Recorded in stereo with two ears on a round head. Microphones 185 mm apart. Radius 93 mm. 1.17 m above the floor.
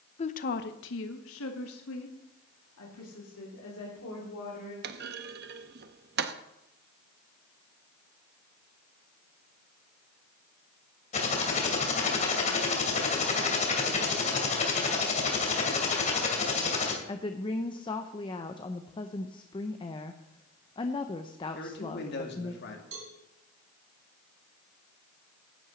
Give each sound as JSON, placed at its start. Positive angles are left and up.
{"t": 0.2, "sound": "a woman speaking", "side_deg": 30, "distance_m": 0.6}
{"t": 4.8, "sound": "a clunk", "side_deg": -55, "distance_m": 0.7}
{"t": 11.1, "sound": "typing on a keyboard", "side_deg": 35, "distance_m": 2.5}
{"t": 17.1, "sound": "a woman speaking", "side_deg": 25, "distance_m": 0.7}
{"t": 21.5, "sound": "a man speaking", "side_deg": 55, "distance_m": 2.0}
{"t": 22.9, "sound": "a cowbell", "side_deg": -75, "distance_m": 2.5}